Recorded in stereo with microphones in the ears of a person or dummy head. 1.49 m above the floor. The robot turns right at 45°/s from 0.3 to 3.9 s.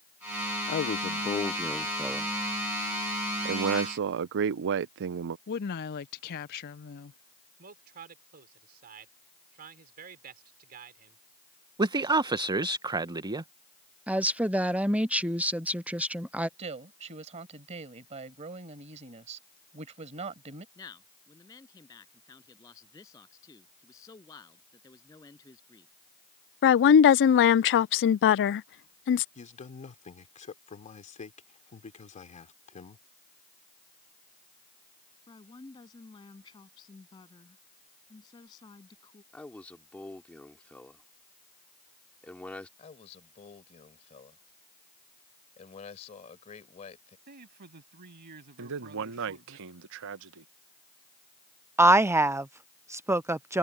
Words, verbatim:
I was a bold young fellow, and when I saw a great white thing... Wouldn't I like to capture him, though? Smoke trotted close at his side, trying his very best to guide him. With the officers, cried Lydia. As for that I may choose, said Sir Tristram. I... Still, she was haunted daily by a growing uneasiness, which was not diminished. Now, when the man came back and found he had lost this ox too, he was so wild that there was no end to his grief. Fry one dozen lamb chops in butter, and... He has done nothing except for my sake, and because I asked him. Fry one dozen lamb chops in butter, and set aside to cool... I was a bold young fellow. And when I... I was a bold young fellow. And when I saw a great white thing... Save for the three years of... And then one night came the tragedy. I have, spoke up John.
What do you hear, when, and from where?
0.7 s a man speaking: 120° left; by 5.4 s 95° right
5.5 s a woman speaking: 50° left (ahead or behind)
7.6 s a man speaking: 55° right (ahead or behind)
11.8 s a man speaking: 15° right (ahead or behind)
14.1 s a woman speaking: 10° right (ahead or behind)
16.6 s a woman speaking: 40° right (ahead or behind)
20.8 s a man speaking: 15° left (ahead or behind)
26.6 s a woman speaking: 60° left (ahead or behind)
29.4 s a man speaking: 45° left (ahead or behind)
35.3 s a woman speaking: 20° left (ahead or behind)
39.3 s a man speaking: 15° left (ahead or behind)
42.8 s a man speaking: 30° left (ahead or behind)
47.3 s a man speaking: 50° right (ahead or behind)
48.6 s a man speaking: 70° right (ahead or behind)
51.8 s a woman speaking: 5° right (ahead or behind)